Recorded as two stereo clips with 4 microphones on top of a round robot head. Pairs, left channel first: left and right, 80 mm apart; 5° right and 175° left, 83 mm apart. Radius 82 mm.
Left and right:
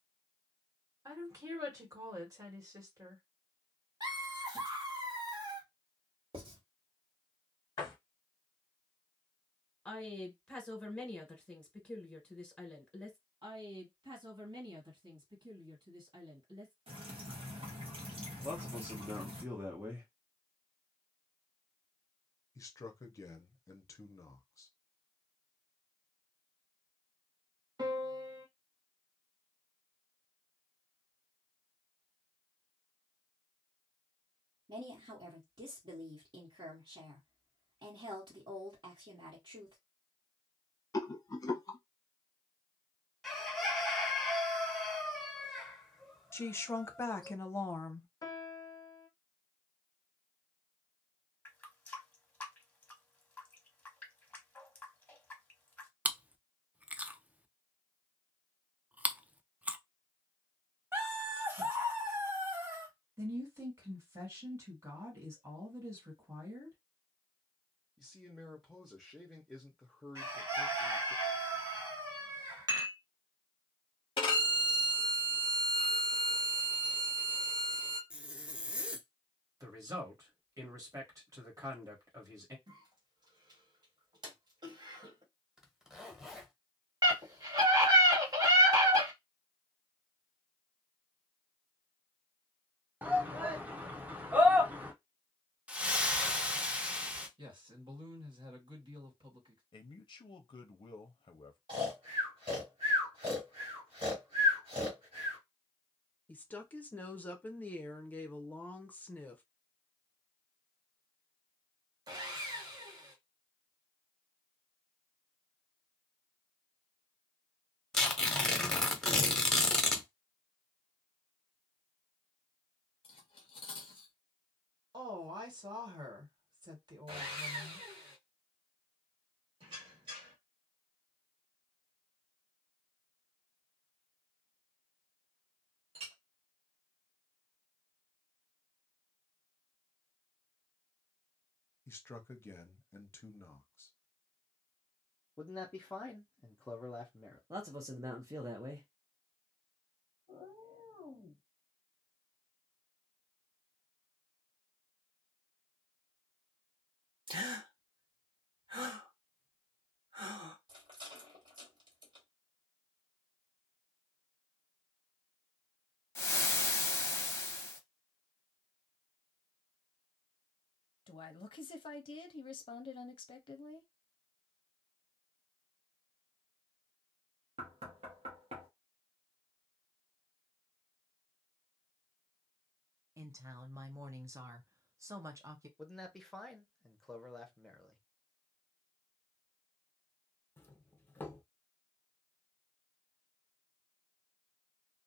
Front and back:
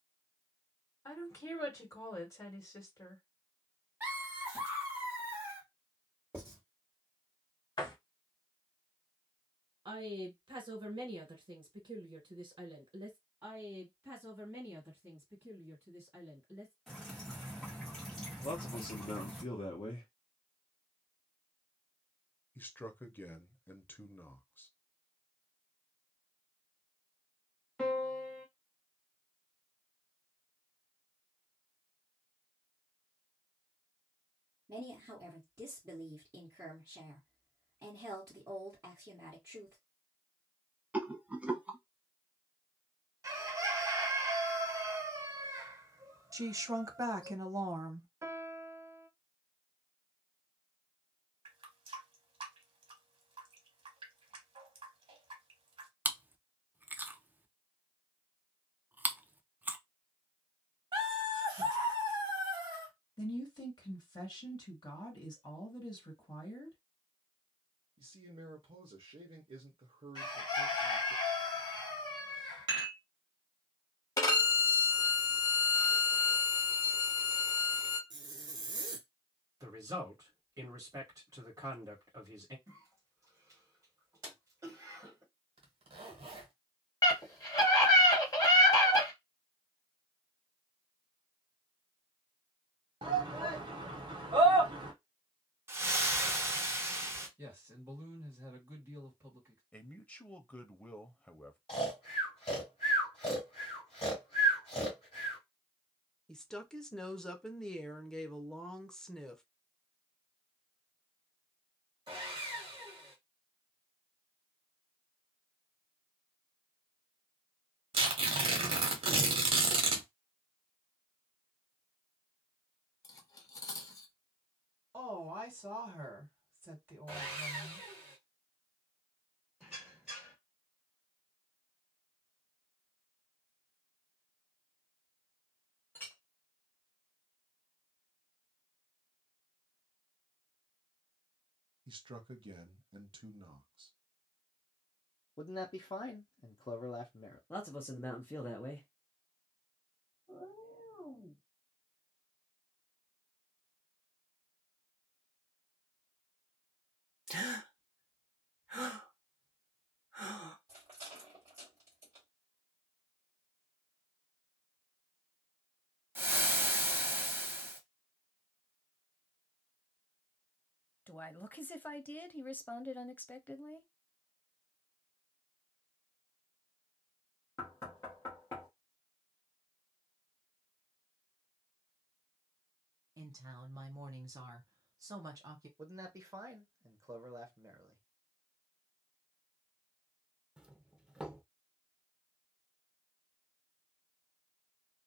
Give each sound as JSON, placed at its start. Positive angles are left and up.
{"t": 1.1, "sound": "a woman speaking", "azimuth_deg": -50, "distance_m": 1.3}
{"t": 4.0, "sound": "laughter", "azimuth_deg": -115, "distance_m": 1.5}
{"t": 6.3, "sound": "writing", "azimuth_deg": -110, "distance_m": 1.2}
{"t": 7.8, "sound": "a door slam", "azimuth_deg": 40, "distance_m": 0.9}
{"t": 9.8, "sound": "a woman speaking", "azimuth_deg": 165, "distance_m": 1.2}
{"t": 13.4, "sound": "a woman speaking", "azimuth_deg": -120, "distance_m": 1.6}
{"t": 16.9, "sound": "dripping", "azimuth_deg": -90, "distance_m": 0.9}
{"t": 18.4, "sound": "a man speaking", "azimuth_deg": -25, "distance_m": 0.6}
{"t": 22.6, "sound": "a man speaking", "azimuth_deg": 55, "distance_m": 0.7}
{"t": 27.8, "sound": "a piano", "azimuth_deg": -85, "distance_m": 0.9}
{"t": 34.7, "sound": "a woman speaking", "azimuth_deg": -125, "distance_m": 1.1}
{"t": 40.9, "sound": "a rattle", "azimuth_deg": 110, "distance_m": 0.8}
{"t": 43.2, "sound": "a bird", "azimuth_deg": 175, "distance_m": 1.0}
{"t": 46.3, "sound": "a woman speaking", "azimuth_deg": 140, "distance_m": 0.7}
{"t": 48.2, "sound": "a piano", "azimuth_deg": 125, "distance_m": 0.7}
{"t": 51.5, "sound": "a running tap", "azimuth_deg": 160, "distance_m": 0.9}
{"t": 56.0, "sound": "chewing", "azimuth_deg": -140, "distance_m": 0.5}
{"t": 60.9, "sound": "laughter", "azimuth_deg": -150, "distance_m": 1.3}
{"t": 63.2, "sound": "a woman speaking", "azimuth_deg": -40, "distance_m": 1.5}
{"t": 68.0, "sound": "a man speaking", "azimuth_deg": 175, "distance_m": 0.7}
{"t": 70.2, "sound": "a bird", "azimuth_deg": -40, "distance_m": 1.4}
{"t": 72.7, "sound": "dishes clattering", "azimuth_deg": -140, "distance_m": 1.1}
{"t": 74.2, "sound": "a violin", "azimuth_deg": 45, "distance_m": 0.8}
{"t": 78.1, "sound": "a zipper", "azimuth_deg": -165, "distance_m": 0.7}
{"t": 79.6, "sound": "a man speaking", "azimuth_deg": -135, "distance_m": 1.3}
{"t": 82.7, "sound": "a cough", "azimuth_deg": -125, "distance_m": 1.4}
{"t": 84.2, "sound": "a drawer", "azimuth_deg": -120, "distance_m": 1.5}
{"t": 85.6, "sound": "a zipper", "azimuth_deg": -175, "distance_m": 1.0}
{"t": 87.0, "sound": "a scream", "azimuth_deg": -50, "distance_m": 1.2}
{"t": 93.0, "sound": "a shout", "azimuth_deg": -160, "distance_m": 0.9}
{"t": 95.7, "sound": "a splash", "azimuth_deg": -155, "distance_m": 0.9}
{"t": 97.4, "sound": "a man speaking", "azimuth_deg": -115, "distance_m": 1.4}
{"t": 99.7, "sound": "a man speaking", "azimuth_deg": 70, "distance_m": 0.6}
{"t": 101.7, "sound": "snoring", "azimuth_deg": -50, "distance_m": 1.4}
{"t": 106.3, "sound": "a woman speaking", "azimuth_deg": 65, "distance_m": 0.7}
{"t": 112.1, "sound": "sawing", "azimuth_deg": -125, "distance_m": 0.6}
{"t": 117.9, "sound": "tearing paper", "azimuth_deg": 170, "distance_m": 0.9}
{"t": 123.0, "sound": "cutlery clinking", "azimuth_deg": 45, "distance_m": 0.5}
{"t": 124.9, "sound": "a woman speaking", "azimuth_deg": -115, "distance_m": 1.4}
{"t": 127.1, "sound": "sawing", "azimuth_deg": -80, "distance_m": 1.0}
{"t": 129.6, "sound": "a squeak", "azimuth_deg": -90, "distance_m": 1.3}
{"t": 135.9, "sound": "a clink", "azimuth_deg": -80, "distance_m": 0.6}
{"t": 141.9, "sound": "a man speaking", "azimuth_deg": 150, "distance_m": 0.7}
{"t": 145.4, "sound": "a man speaking", "azimuth_deg": 20, "distance_m": 0.5}
{"t": 147.5, "sound": "a man speaking", "azimuth_deg": -60, "distance_m": 0.6}
{"t": 150.3, "sound": "a cat meowing", "azimuth_deg": -30, "distance_m": 1.3}
{"t": 157.3, "sound": "a gasp", "azimuth_deg": -100, "distance_m": 1.1}
{"t": 160.7, "sound": "a rattle", "azimuth_deg": -115, "distance_m": 1.4}
{"t": 166.2, "sound": "frying", "azimuth_deg": 125, "distance_m": 0.8}
{"t": 171.1, "sound": "a woman speaking", "azimuth_deg": 65, "distance_m": 0.6}
{"t": 177.6, "sound": "knocking", "azimuth_deg": -70, "distance_m": 0.7}
{"t": 183.2, "sound": "a woman speaking", "azimuth_deg": -140, "distance_m": 0.5}
{"t": 185.8, "sound": "a man speaking", "azimuth_deg": 175, "distance_m": 0.9}
{"t": 190.6, "sound": "a doorbell", "azimuth_deg": 105, "distance_m": 0.6}